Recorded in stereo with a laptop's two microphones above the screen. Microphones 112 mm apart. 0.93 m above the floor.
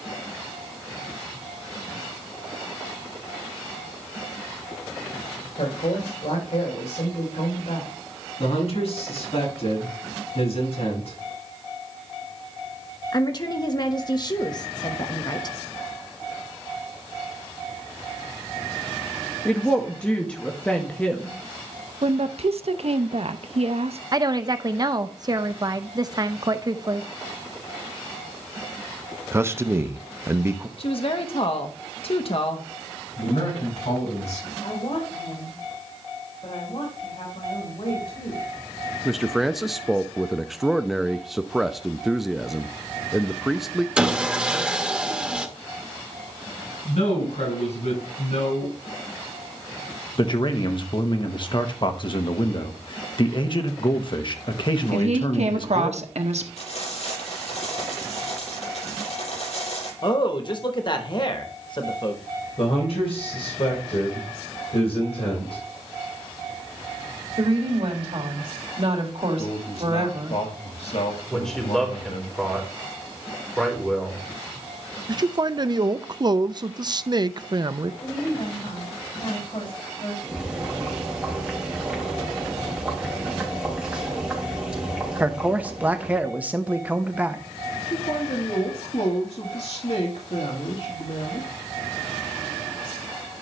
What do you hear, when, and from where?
5.6 s a man speaking: 80° left, 3 m
8.4 s a man speaking: 60° left (ahead or behind), 6.5 m
13.1 s a woman speaking: 40° left (ahead or behind), 1.2 m
19.4 s a woman speaking: 10° left (ahead or behind), 1.5 m
22.0 s a woman speaking: 65° right (ahead or behind), 0.6 m
24.1 s a woman speaking: 35° right (ahead or behind), 0.6 m
29.3 s a man speaking: 25° right (ahead or behind), 0.6 m
30.8 s a woman speaking: 55° left (ahead or behind), 1.1 m
33.2 s a man speaking: 80° left, 7.5 m
34.6 s a woman speaking: 65° left (ahead or behind), 3 m
39.0 s a man speaking: centre (ahead or behind), 0.6 m
44.0 s sawing: 10° right (ahead or behind), 0.8 m
46.9 s a man speaking: 85° left, 4.5 m
50.2 s a man speaking: 45° left (ahead or behind), 1.1 m
54.9 s a woman speaking: 75° right (ahead or behind), 1.4 m
56.6 s frying: 70° left (ahead or behind), 6.5 m
60.0 s a man speaking: 45° left (ahead or behind), 1.1 m
62.6 s a man speaking: 60° left (ahead or behind), 3 m
67.4 s a woman speaking: 65° right (ahead or behind), 2 m
69.4 s a man speaking: 60° left (ahead or behind), 1.7 m
71.3 s a man speaking: 5° left (ahead or behind), 4 m
75.1 s a man speaking: 40° right (ahead or behind), 0.5 m
78.0 s a woman speaking: 45° left (ahead or behind), 6 m
80.2 s boiling: 10° right (ahead or behind), 3.5 m
85.2 s a man speaking: 15° right (ahead or behind), 1.1 m
87.8 s a man speaking: 60° left (ahead or behind), 1.9 m